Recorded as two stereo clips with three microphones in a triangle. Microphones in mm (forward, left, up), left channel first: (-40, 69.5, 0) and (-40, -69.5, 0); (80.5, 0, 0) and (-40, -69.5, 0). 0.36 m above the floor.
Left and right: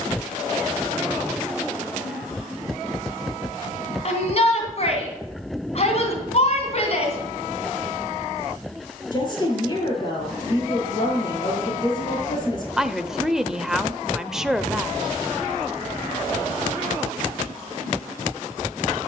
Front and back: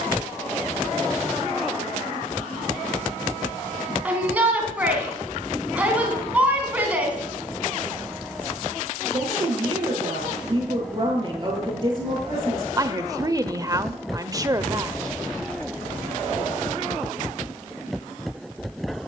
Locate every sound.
4.0 s a shout: 130° left, 2.5 m
9.1 s a woman speaking: 150° left, 7 m
12.8 s a woman speaking: 175° right, 0.9 m